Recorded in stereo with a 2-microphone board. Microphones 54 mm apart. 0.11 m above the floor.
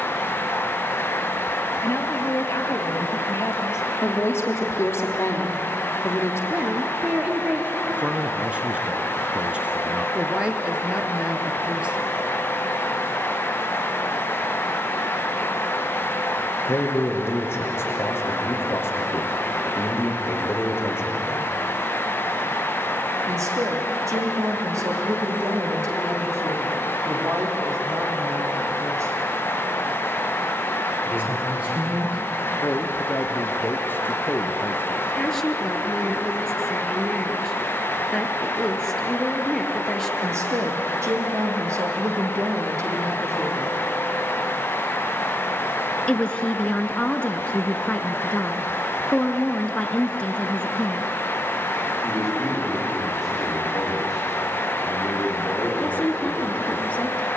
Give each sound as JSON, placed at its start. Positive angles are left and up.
{"t": 1.8, "sound": "a woman speaking", "side_deg": 45, "distance_m": 2.0}
{"t": 4.0, "sound": "a woman speaking", "side_deg": 50, "distance_m": 3.0}
{"t": 6.5, "sound": "a woman speaking", "side_deg": -30, "distance_m": 1.6}
{"t": 7.9, "sound": "a man speaking", "side_deg": -25, "distance_m": 1.3}
{"t": 10.2, "sound": "a woman speaking", "side_deg": -20, "distance_m": 1.9}
{"t": 16.7, "sound": "a man speaking", "side_deg": 45, "distance_m": 5.0}
{"t": 23.3, "sound": "a woman speaking", "side_deg": -65, "distance_m": 5.0}
{"t": 27.1, "sound": "a woman speaking", "side_deg": -60, "distance_m": 6.0}
{"t": 31.1, "sound": "a man speaking", "side_deg": -25, "distance_m": 6.5}
{"t": 32.6, "sound": "a man speaking", "side_deg": 35, "distance_m": 1.8}
{"t": 35.1, "sound": "a woman speaking", "side_deg": 10, "distance_m": 2.5}
{"t": 40.2, "sound": "a woman speaking", "side_deg": -60, "distance_m": 3.5}
{"t": 46.1, "sound": "a woman speaking", "side_deg": 20, "distance_m": 1.2}
{"t": 52.0, "sound": "a man speaking", "side_deg": 0, "distance_m": 9.5}
{"t": 55.8, "sound": "a woman speaking", "side_deg": 25, "distance_m": 1.4}